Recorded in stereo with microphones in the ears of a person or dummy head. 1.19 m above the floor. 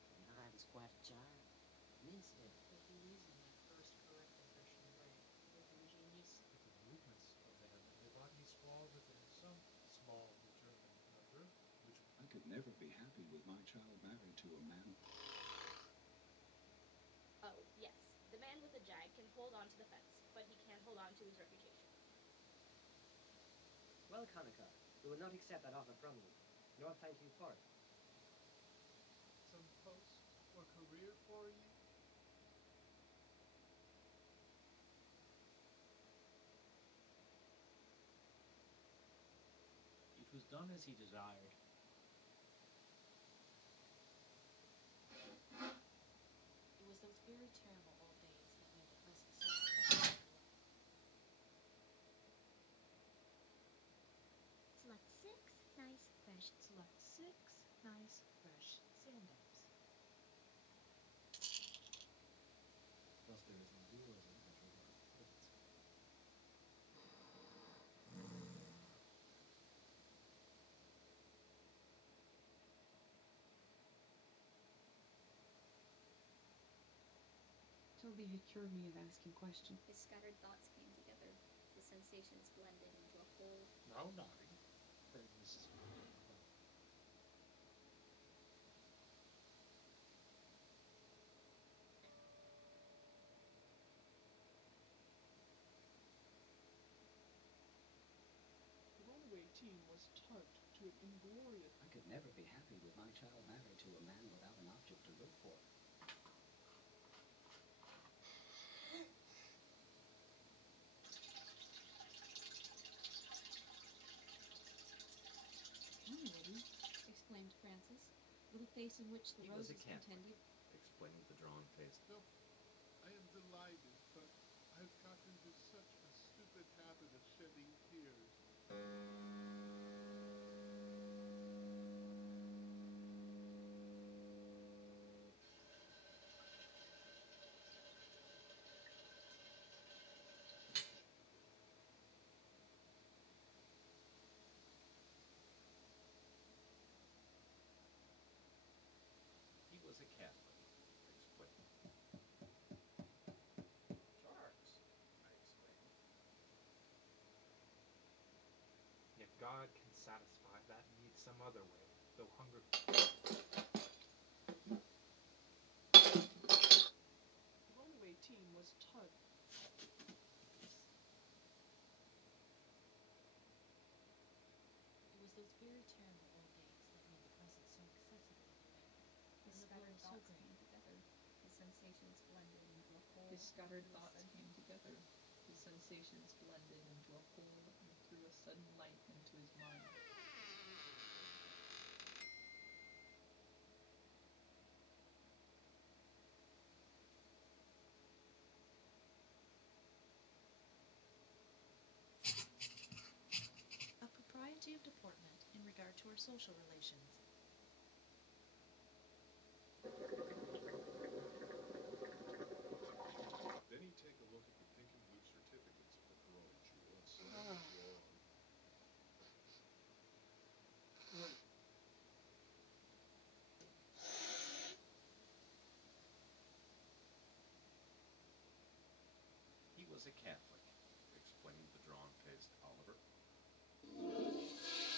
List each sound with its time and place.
0.1 s a woman speaking: 25° right (ahead or behind), 0.8 m; by 2.6 s 30° left (ahead or behind), 1.2 m
2.7 s a woman speaking: 5° left (ahead or behind), 1.7 m
6.5 s a man speaking: 85° left, 1.1 m
12.2 s a man speaking: 40° right (ahead or behind), 1.0 m
15.0 s snoring: 60° left (ahead or behind), 0.9 m
17.4 s a woman speaking: 10° right (ahead or behind), 0.7 m
24.1 s a man speaking: 5° left (ahead or behind), 1.3 m
29.5 s a man speaking: 20° right (ahead or behind), 0.9 m
40.2 s a man speaking: 5° left (ahead or behind), 1.9 m
45.1 s sawing: 15° right (ahead or behind), 1.2 m
46.8 s a woman speaking: 5° right (ahead or behind), 1.7 m
49.4 s a door slam: 45° right (ahead or behind), 1.0 m
54.8 s a woman speaking: 5° left (ahead or behind), 0.5 m
56.6 s a woman speaking: 10° left (ahead or behind), 1.2 m
61.3 s a rattle: 30° right (ahead or behind), 0.5 m
63.3 s a man speaking: 65° right (ahead or behind), 1.1 m
66.9 s snoring: 10° left (ahead or behind), 0.5 m
78.0 s a woman speaking: 5° right (ahead or behind), 0.5 m
79.9 s a woman speaking: 45° right (ahead or behind), 0.8 m
83.8 s a man speaking: 5° left (ahead or behind), 1.7 m
85.5 s a whoosh: 70° left (ahead or behind), 0.9 m
92.0 s a guitar: 30° right (ahead or behind), 1.6 m
99.0 s a woman speaking: 40° right (ahead or behind), 1.0 m
101.8 s a man speaking: 5° left (ahead or behind), 1.8 m
106.0 s scissors: 10° right (ahead or behind), 1.0 m
108.2 s breathing: 55° right (ahead or behind), 1.6 m
111.0 s dripping: 60° right (ahead or behind), 1.6 m
116.1 s a woman speaking: 30° right (ahead or behind), 1.2 m
119.4 s a man speaking: 70° left (ahead or behind), 0.7 m
122.1 s a man speaking: 5° left (ahead or behind), 0.5 m
128.7 s a piano: 50° left (ahead or behind), 1.0 m
135.4 s a running tap: 10° right (ahead or behind), 1.2 m
140.7 s dripping: 40° right (ahead or behind), 1.1 m
149.7 s a man speaking: 10° left (ahead or behind), 1.6 m
151.6 s tapping: 45° right (ahead or behind), 1.1 m
154.2 s a man speaking: 55° right (ahead or behind), 0.9 m
159.2 s a man speaking: 10° right (ahead or behind), 0.7 m
162.7 s breaking glass: 50° right (ahead or behind), 0.5 m
167.7 s a woman speaking: 55° right (ahead or behind), 1.4 m
169.2 s tape being pulled: 10° left (ahead or behind), 1.1 m
175.1 s a woman speaking: 35° left (ahead or behind), 1.1 m
179.4 s a woman speaking: 60° left (ahead or behind), 0.8 m
183.3 s a woman speaking: 15° right (ahead or behind), 1.3 m
189.6 s a squeak: 50° left (ahead or behind), 0.6 m
192.2 s a bell: 10° left (ahead or behind), 0.6 m
202.2 s writing: 10° left (ahead or behind), 0.6 m
204.0 s a woman speaking: 50° left (ahead or behind), 0.9 m
209.8 s boiling: 20° right (ahead or behind), 1.1 m
213.7 s a man speaking: 50° right (ahead or behind), 1.4 m
217.2 s a cough: 20° right (ahead or behind), 0.6 m
223.6 s a hiss: 55° left (ahead or behind), 0.9 m
229.8 s a man speaking: 10° right (ahead or behind), 1.7 m
233.8 s a toilet flushing: 25° left (ahead or behind), 1.0 m